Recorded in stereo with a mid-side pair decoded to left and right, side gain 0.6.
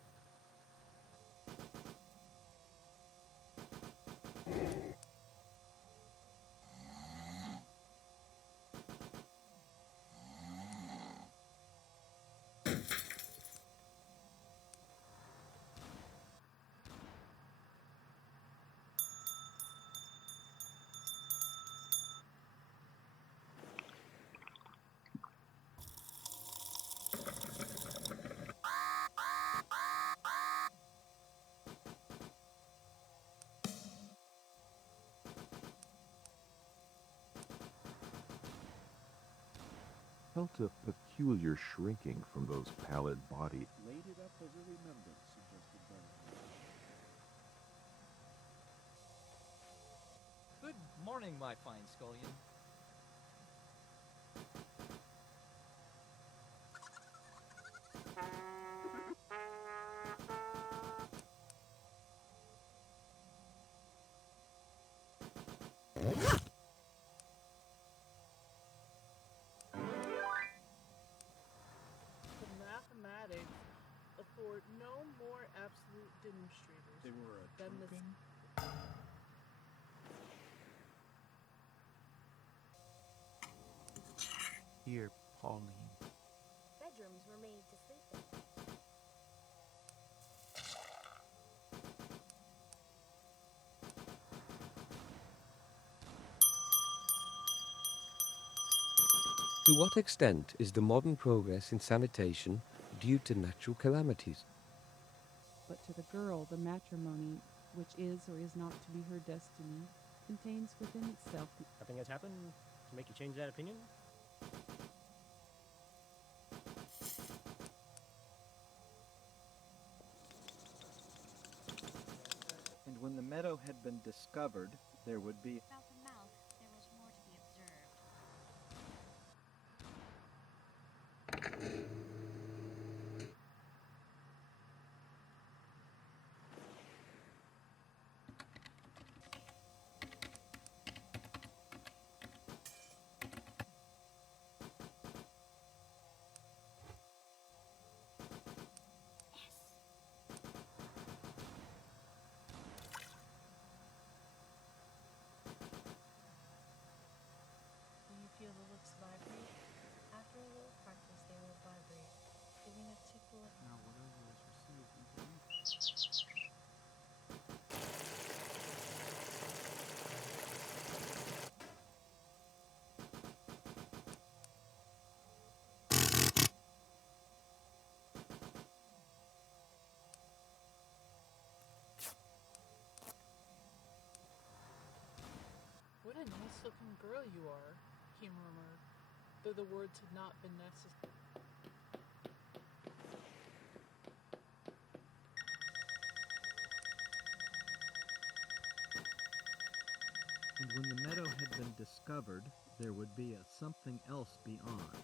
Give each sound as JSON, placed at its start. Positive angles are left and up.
{"t": 4.5, "sound": "breathing", "azimuth_deg": 60}
{"t": 6.6, "sound": "snoring", "azimuth_deg": -25}
{"t": 12.7, "sound": "breaking glass", "azimuth_deg": 60}
{"t": 19.0, "sound": "a bell", "azimuth_deg": -60}
{"t": 23.8, "sound": "a gasp", "azimuth_deg": 20}
{"t": 25.8, "sound": "a pop", "azimuth_deg": -10}
{"t": 27.1, "sound": "boiling", "azimuth_deg": 35}
{"t": 28.6, "sound": "an alarm", "azimuth_deg": -60}
{"t": 33.6, "sound": "a snare drum", "azimuth_deg": 55}
{"t": 40.4, "sound": "a man speaking", "azimuth_deg": -25}
{"t": 43.8, "sound": "a man speaking", "azimuth_deg": -40}
{"t": 50.6, "sound": "a man speaking", "azimuth_deg": 35}
{"t": 56.7, "sound": "laughter", "azimuth_deg": 35}
{"t": 58.2, "sound": "a trumpet", "azimuth_deg": -40}
{"t": 66.0, "sound": "a zipper", "azimuth_deg": 10}
{"t": 69.7, "sound": "a piano", "azimuth_deg": -50}
{"t": 72.4, "sound": "a woman speaking", "azimuth_deg": 50}
{"t": 77.0, "sound": "a man speaking", "azimuth_deg": 65}
{"t": 78.6, "sound": "a thud", "azimuth_deg": 65}
{"t": 83.4, "sound": "cutlery clinking", "azimuth_deg": 65}
{"t": 84.9, "sound": "a man speaking", "azimuth_deg": -55}
{"t": 86.8, "sound": "a woman speaking", "azimuth_deg": -10}
{"t": 90.2, "sound": "a splash", "azimuth_deg": 15}
{"t": 96.4, "sound": "a bell", "azimuth_deg": 10}
{"t": 99.7, "sound": "a man speaking", "azimuth_deg": 40}
{"t": 105.7, "sound": "a woman speaking", "azimuth_deg": -35}
{"t": 111.8, "sound": "a man speaking", "azimuth_deg": 5}
{"t": 116.9, "sound": "a dropped coin", "azimuth_deg": 5}
{"t": 120.0, "sound": "writing", "azimuth_deg": 50}
{"t": 122.9, "sound": "a man speaking", "azimuth_deg": -40}
{"t": 125.7, "sound": "a woman speaking", "azimuth_deg": 30}
{"t": 131.3, "sound": "a drill", "azimuth_deg": 30}
{"t": 138.3, "sound": "typing on a keyboard", "azimuth_deg": 20}
{"t": 142.7, "sound": "dishes clattering", "azimuth_deg": -50}
{"t": 146.8, "sound": "a whoosh", "azimuth_deg": -50}
{"t": 149.3, "sound": "whispering", "azimuth_deg": 35}
{"t": 152.8, "sound": "a splash", "azimuth_deg": 25}
{"t": 158.1, "sound": "a woman speaking", "azimuth_deg": 15}
{"t": 163.6, "sound": "a man speaking", "azimuth_deg": 45}
{"t": 165.5, "sound": "a bird", "azimuth_deg": 35}
{"t": 167.7, "sound": "boiling", "azimuth_deg": 10}
{"t": 171.6, "sound": "a gunshot", "azimuth_deg": 30}
{"t": 175.9, "sound": "a drill", "azimuth_deg": 15}
{"t": 181.6, "sound": "tearing paper", "azimuth_deg": 20}
{"t": 186.0, "sound": "a woman speaking", "azimuth_deg": 70}
{"t": 191.0, "sound": "running footsteps", "azimuth_deg": 0}
{"t": 195.4, "sound": "an alarm clock", "azimuth_deg": 45}
{"t": 200.6, "sound": "a man speaking", "azimuth_deg": 25}